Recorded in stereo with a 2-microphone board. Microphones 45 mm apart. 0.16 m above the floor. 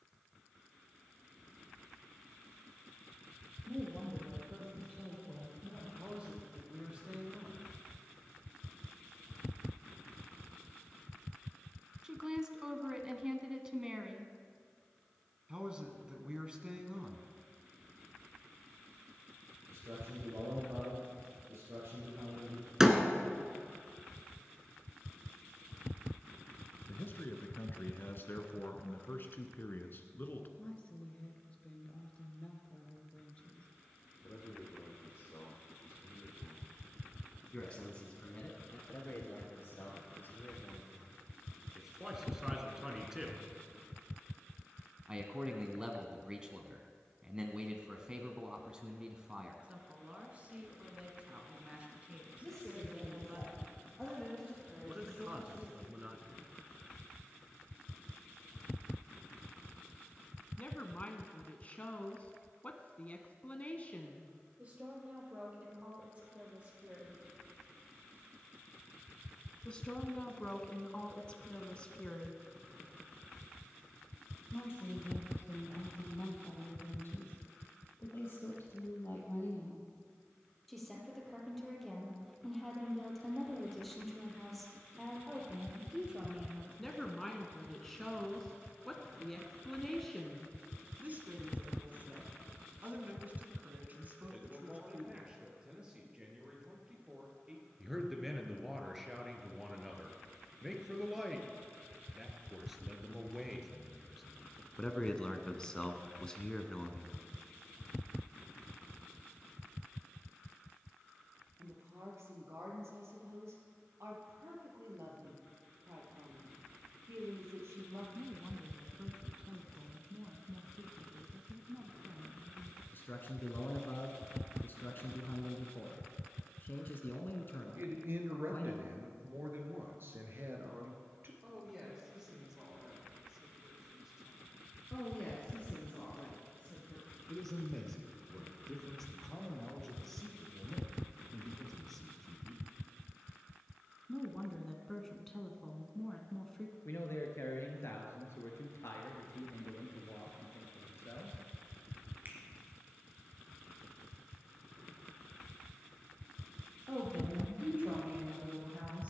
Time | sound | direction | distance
3.7 | a woman speaking | 30° right (ahead or behind) | 3.5 m
6.0 | a man speaking | 25° right (ahead or behind) | 4 m
12.0 | a woman speaking | 15° right (ahead or behind) | 1.4 m
15.5 | a man speaking | 20° right (ahead or behind) | 1.7 m
19.7 | a man speaking | 75° right (ahead or behind) | 4.5 m
22.8 | a door slam | 10° right (ahead or behind) | 1.4 m
26.9 | a man speaking | 45° left (ahead or behind) | 1.4 m
30.6 | a woman speaking | 25° left (ahead or behind) | 2 m
34.2 | a man speaking | 50° left (ahead or behind) | 5 m
37.5 | a man speaking | 25° left (ahead or behind) | 1.7 m
38.9 | a man speaking | 45° left (ahead or behind) | 3 m
41.8 | a man speaking | 10° right (ahead or behind) | 2 m
45.1 | a man speaking | 20° right (ahead or behind) | 1.3 m
49.6 | a woman speaking | 30° right (ahead or behind) | 2 m
52.4 | a woman speaking | centre (ahead or behind) | 5.5 m
54.9 | a man speaking | 30° right (ahead or behind) | 1.4 m
60.6 | a woman speaking | 30° left (ahead or behind) | 1.1 m
64.6 | a woman speaking | 30° right (ahead or behind) | 4.5 m
69.7 | a woman speaking | 20° left (ahead or behind) | 1.5 m
74.5 | a woman speaking | 50° left (ahead or behind) | 4.5 m
80.7 | a woman speaking | centre (ahead or behind) | 4 m
85.3 | a woman speaking | 15° right (ahead or behind) | 3.5 m
86.8 | a woman speaking | 5° left (ahead or behind) | 1.3 m
91.0 | a woman speaking | 35° right (ahead or behind) | 2.0 m
94.3 | a man speaking | 20° right (ahead or behind) | 4 m
97.8 | a man speaking | 5° right (ahead or behind) | 2 m
104.8 | a man speaking | 15° left (ahead or behind) | 1.3 m
111.6 | a woman speaking | 70° right (ahead or behind) | 4 m
118.2 | a woman speaking | 20° right (ahead or behind) | 1.1 m
122.9 | a man speaking | 45° left (ahead or behind) | 1.4 m
127.8 | a man speaking | 55° right (ahead or behind) | 2.5 m
131.4 | a woman speaking | 15° right (ahead or behind) | 7 m
134.9 | a woman speaking | 30° left (ahead or behind) | 2.5 m
137.3 | a man speaking | 10° left (ahead or behind) | 3 m
144.1 | a woman speaking | 10° left (ahead or behind) | 1.4 m
146.8 | a man speaking | 60° left (ahead or behind) | 2.5 m
152.2 | a finger snap | 45° right (ahead or behind) | 2.5 m
156.9 | a woman speaking | 35° right (ahead or behind) | 5 m